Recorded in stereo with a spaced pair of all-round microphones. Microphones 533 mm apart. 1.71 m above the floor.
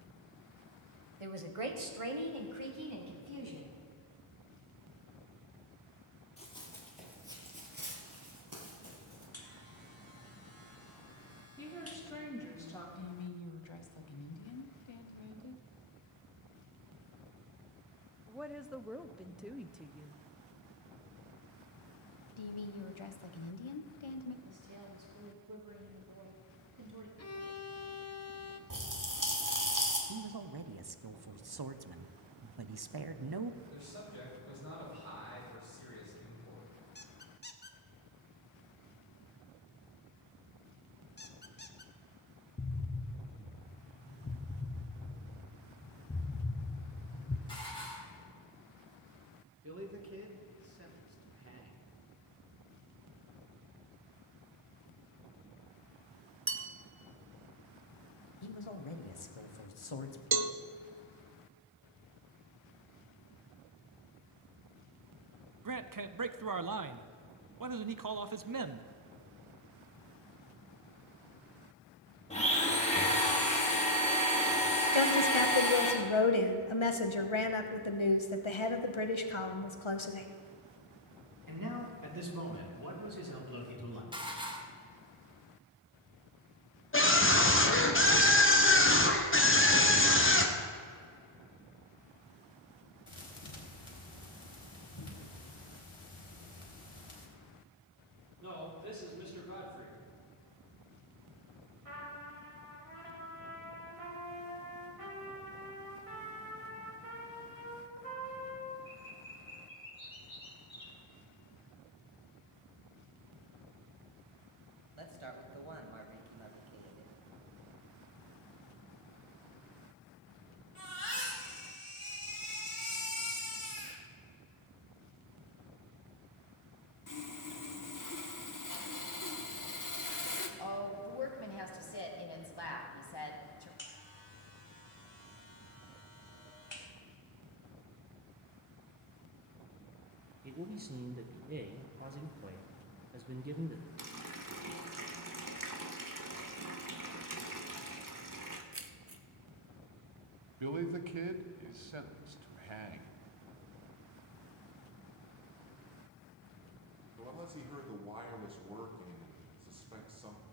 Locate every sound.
1.2 s a woman speaking: 60° right (ahead or behind), 1.5 m; by 3.7 s 40° right (ahead or behind), 2.5 m
6.4 s running footsteps: 10° left (ahead or behind), 2.5 m; by 9.2 s 50° right (ahead or behind), 2.5 m
9.3 s a buzzer: 25° left (ahead or behind), 1.6 m
11.6 s a woman speaking: 5° left (ahead or behind), 3 m
12.9 s a woman speaking: 55° left (ahead or behind), 1.1 m
18.3 s a woman speaking: centre (ahead or behind), 0.5 m
22.4 s a woman speaking: 60° left (ahead or behind), 0.9 m
24.4 s a woman speaking: 35° right (ahead or behind), 1.0 m
27.2 s a violin: 30° left (ahead or behind), 0.7 m
28.7 s a pop: 35° right (ahead or behind), 2.5 m
30.1 s a man speaking: 45° right (ahead or behind), 0.6 m
33.7 s a man speaking: 80° right, 5 m
37.0 s a squeak: 20° left (ahead or behind), 0.6 m
42.6 s an explosion: 20° left (ahead or behind), 0.6 m
47.5 s dishes clattering: 10° left (ahead or behind), 3 m
49.6 s a man speaking: 25° right (ahead or behind), 1.8 m
56.5 s a bell: 25° right (ahead or behind), 0.7 m
58.4 s a man speaking: 65° left (ahead or behind), 1.1 m
60.3 s a cowbell: 45° right (ahead or behind), 0.6 m
65.7 s a man speaking: 40° right (ahead or behind), 0.5 m
72.3 s a blender: 10° left (ahead or behind), 2.0 m
74.9 s a woman speaking: 60° left (ahead or behind), 1.2 m
81.5 s a man speaking: 35° right (ahead or behind), 2 m
84.1 s dishes clattering: 10° right (ahead or behind), 1.1 m
86.9 s a scream: 20° left (ahead or behind), 1.2 m
93.1 s a thud: 60° left (ahead or behind), 3.5 m
98.4 s a man speaking: 30° right (ahead or behind), 4 m
101.8 s a trumpet: 80° right, 2.5 m
108.8 s a bird: 55° left (ahead or behind), 1.8 m
115.0 s a man speaking: 60° right (ahead or behind), 1.5 m
120.8 s a baby crying: 60° left (ahead or behind), 2.5 m
127.1 s sawing: 35° left (ahead or behind), 1.0 m
130.6 s a woman speaking: 45° left (ahead or behind), 1.8 m
133.8 s a buzzer: 55° left (ahead or behind), 1.9 m
140.4 s a man speaking: 15° right (ahead or behind), 1.0 m
144.0 s a running tap: 35° right (ahead or behind), 1.0 m
148.7 s keys jangling: 25° right (ahead or behind), 0.7 m
150.6 s a man speaking: 60° right (ahead or behind), 0.9 m
157.2 s a man speaking: 10° right (ahead or behind), 1.7 m